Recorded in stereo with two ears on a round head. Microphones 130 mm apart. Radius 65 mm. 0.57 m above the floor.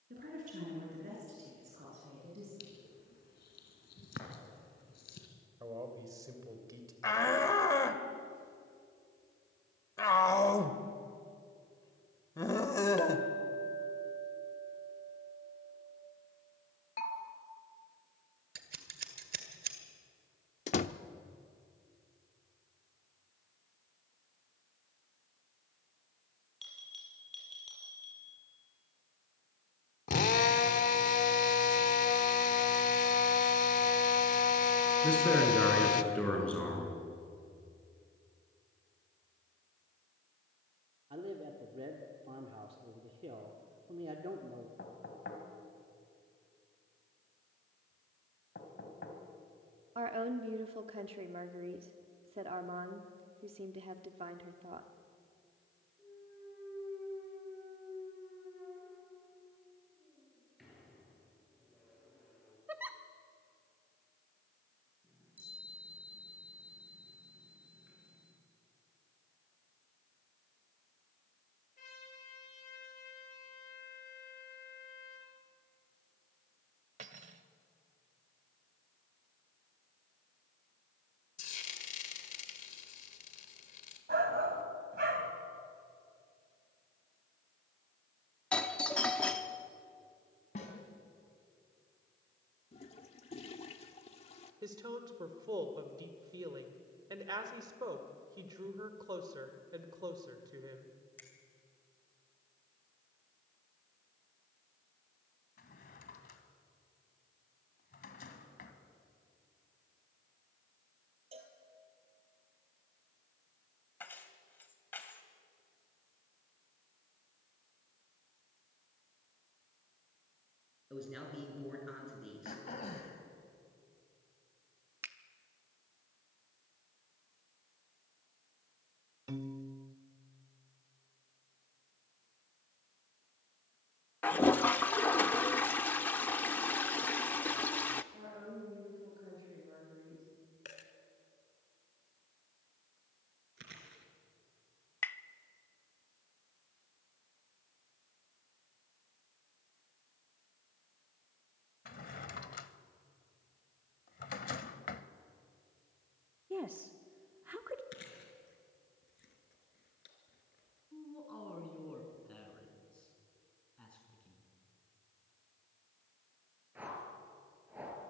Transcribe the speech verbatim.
The part of China where the best tea is cultivated is. Oh, I'll be simple git. Ah! Ow! Ah! Miss Berengaria took Durham's arm. I live at the red farmhouse over the hill, only I don't know. Our own beautiful country, Marguerite, said Armand, who seemed to have divined her thought. His tones were full of deep feeling, and as he spoke, he drew her closer and closer to him. I was now being bored onto these. Our own beautiful country, Marguerite. Yes. How could... Who are your parents? Asked the king.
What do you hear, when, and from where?
0.1 s a woman speaking: 60° right (ahead or behind), 7.5 m; by 2.5 s 40° right (ahead or behind), 9.5 m
2.6 s crushing: 70° left (ahead or behind), 3.5 m
5.6 s a man speaking: 25° right (ahead or behind), 3 m
7.0 s a shout: 20° left (ahead or behind), 1.9 m
13.0 s a clink: 60° left (ahead or behind), 1.1 m
17.0 s a bell: 55° left (ahead or behind), 2.5 m
18.6 s scissors: 65° right (ahead or behind), 1.9 m
20.7 s a door slam: 50° left (ahead or behind), 0.8 m
26.6 s a bell: centre (ahead or behind), 7 m
30.1 s a drill: 55° left (ahead or behind), 1.0 m
35.0 s a man speaking: 10° left (ahead or behind), 5.5 m
41.1 s a man speaking: 35° right (ahead or behind), 1.7 m
44.8 s knocking: 75° left (ahead or behind), 3.5 m
50.0 s a woman speaking: 40° right (ahead or behind), 1.4 m
56.0 s a clunk: centre (ahead or behind), 8.5 m
62.7 s a giggle: 10° right (ahead or behind), 1.2 m
65.0 s a chime: 15° right (ahead or behind), 9 m
71.8 s a trumpet: 55° left (ahead or behind), 9 m
77.0 s cutlery clinking: 50° right (ahead or behind), 1.3 m
81.4 s frying: 60° left (ahead or behind), 2.5 m
84.1 s a shout: 75° right (ahead or behind), 3 m
88.5 s a doorbell: 10° left (ahead or behind), 1.4 m
90.5 s a snare drum: 50° left (ahead or behind), 4 m
92.7 s a toilet flushing: 45° left (ahead or behind), 1.4 m
94.6 s a woman speaking: 30° right (ahead or behind), 2 m
101.2 s a finger snap: 15° left (ahead or behind), 3 m
105.6 s a drawer: 65° left (ahead or behind), 2.5 m
111.3 s a cowbell: 40° right (ahead or behind), 3 m
114.0 s keys jangling: 15° left (ahead or behind), 2 m
120.9 s a man speaking: 5° right (ahead or behind), 7 m
122.5 s throat clearing: 45° left (ahead or behind), 2.5 m
125.0 s a finger snap: 15° right (ahead or behind), 0.8 m
129.3 s a piano: 25° right (ahead or behind), 0.8 m
134.2 s a toilet flushing: 15° left (ahead or behind), 0.6 m
138.1 s a woman speaking: 30° right (ahead or behind), 9 m
140.7 s a dropped coin: 55° left (ahead or behind), 1.8 m
143.6 s chewing: 80° right, 3.5 m
145.0 s tapping: 15° left (ahead or behind), 0.5 m
151.8 s a drawer: 60° left (ahead or behind), 0.9 m
156.5 s a woman speaking: 10° right (ahead or behind), 0.9 m
157.9 s chewing: 75° left (ahead or behind), 3.5 m
160.9 s a man speaking: 10° left (ahead or behind), 5 m
166.8 s a whoosh: 10° right (ahead or behind), 4 m